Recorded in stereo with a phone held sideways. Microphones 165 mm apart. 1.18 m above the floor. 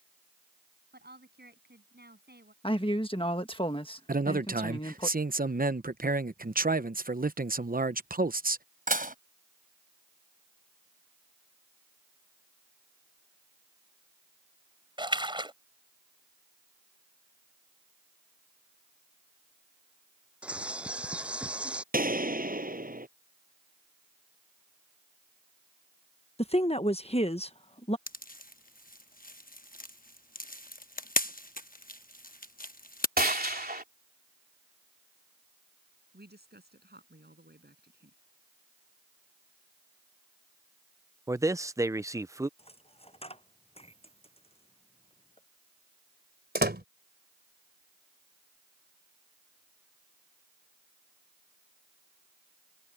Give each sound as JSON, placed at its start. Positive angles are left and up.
{"t": 0.9, "sound": "a woman speaking", "side_deg": -85}
{"t": 2.6, "sound": "a man speaking", "side_deg": 35}
{"t": 4.1, "sound": "a man speaking", "side_deg": -60}
{"t": 8.9, "sound": "dishes clattering", "side_deg": -60}
{"t": 15.0, "sound": "a splash", "side_deg": -30}
{"t": 20.4, "sound": "a bird", "side_deg": -5}
{"t": 21.9, "sound": "a gunshot", "side_deg": -60}
{"t": 26.4, "sound": "a woman speaking", "side_deg": 40}
{"t": 28.1, "sound": "a pop", "side_deg": 60}
{"t": 33.2, "sound": "a gunshot", "side_deg": -65}
{"t": 36.1, "sound": "a woman speaking", "side_deg": -80}
{"t": 41.3, "sound": "a man speaking", "side_deg": -20}
{"t": 42.6, "sound": "a dropped coin", "side_deg": 35}
{"t": 46.5, "sound": "a door slam", "side_deg": -85}